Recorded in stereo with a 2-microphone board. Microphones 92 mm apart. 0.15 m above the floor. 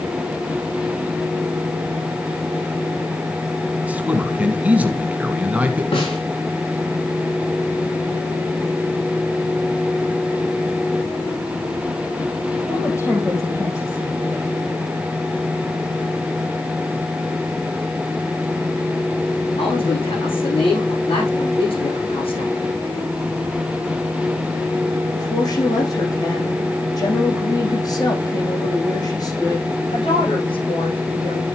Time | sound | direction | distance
3.8 | a man speaking | 15° right (ahead or behind) | 1.5 m
5.9 | a snare drum | 80° left | 6.5 m
12.7 | a woman speaking | 35° left (ahead or behind) | 4.5 m
19.6 | a man speaking | 80° left | 8 m
25.1 | a woman speaking | 45° left (ahead or behind) | 6 m
29.9 | a woman speaking | 80° left | 9 m